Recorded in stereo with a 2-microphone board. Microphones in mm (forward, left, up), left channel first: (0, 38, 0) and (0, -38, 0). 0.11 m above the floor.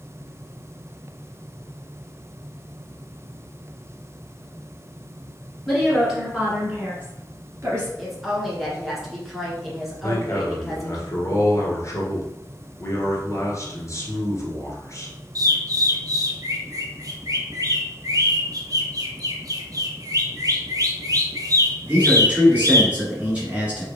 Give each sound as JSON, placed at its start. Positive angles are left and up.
{"t": 5.7, "sound": "a woman speaking", "side_deg": 15, "distance_m": 2.0}
{"t": 8.0, "sound": "a woman speaking", "side_deg": 0, "distance_m": 1.4}
{"t": 10.0, "sound": "a man speaking", "side_deg": 40, "distance_m": 1.4}
{"t": 15.3, "sound": "a bird", "side_deg": -55, "distance_m": 0.9}
{"t": 21.8, "sound": "a man speaking", "side_deg": -15, "distance_m": 1.8}